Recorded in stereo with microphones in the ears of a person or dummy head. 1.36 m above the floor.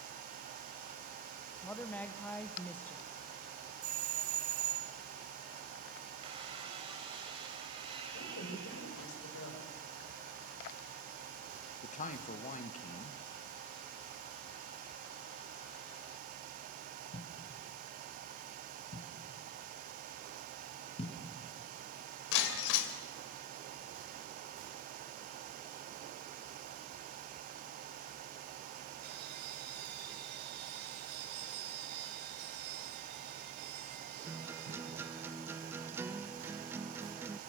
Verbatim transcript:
Mother Magpie's Mystery. The time for wine came.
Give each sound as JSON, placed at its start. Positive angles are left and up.
{"t": 1.6, "sound": "a woman speaking", "side_deg": 5, "distance_m": 0.8}
{"t": 3.8, "sound": "a doorbell", "side_deg": -55, "distance_m": 1.3}
{"t": 6.2, "sound": "a squeak", "side_deg": -30, "distance_m": 3.0}
{"t": 8.1, "sound": "a woman speaking", "side_deg": 85, "distance_m": 5.5}
{"t": 11.8, "sound": "a man speaking", "side_deg": 35, "distance_m": 1.4}
{"t": 17.1, "sound": "a thud", "side_deg": 35, "distance_m": 4.5}
{"t": 22.3, "sound": "breaking glass", "side_deg": 60, "distance_m": 1.8}
{"t": 29.0, "sound": "a bell", "side_deg": -55, "distance_m": 4.0}
{"t": 34.3, "sound": "a guitar", "side_deg": -10, "distance_m": 0.6}